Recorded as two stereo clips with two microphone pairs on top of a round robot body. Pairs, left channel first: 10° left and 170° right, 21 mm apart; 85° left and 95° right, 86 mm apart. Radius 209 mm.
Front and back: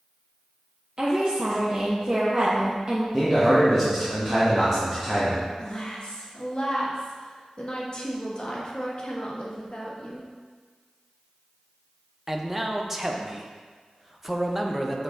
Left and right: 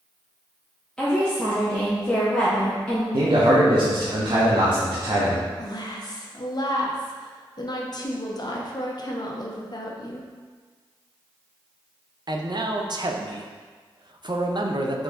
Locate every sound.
1.0 s a woman speaking: 160° left, 1.5 m
3.1 s a man speaking: 75° right, 1.6 m
5.6 s a woman speaking: 50° left, 1.5 m
12.3 s a man speaking: 105° right, 1.0 m